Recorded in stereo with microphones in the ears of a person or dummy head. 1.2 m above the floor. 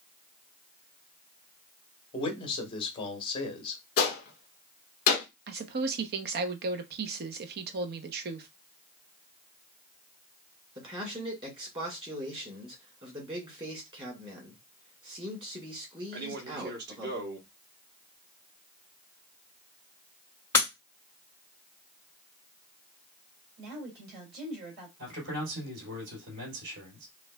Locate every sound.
2.1 s a man speaking: 30° left (ahead or behind), 1.6 m
4.0 s a gunshot: 50° left (ahead or behind), 1.4 m
5.5 s a woman speaking: 55° right (ahead or behind), 0.7 m
10.8 s a man speaking: 20° right (ahead or behind), 1.6 m
16.1 s a man speaking: 50° right (ahead or behind), 1.1 m
20.5 s breaking glass: 15° left (ahead or behind), 1.9 m
23.6 s a woman speaking: 45° right (ahead or behind), 2 m
25.0 s a man speaking: 65° right (ahead or behind), 2.5 m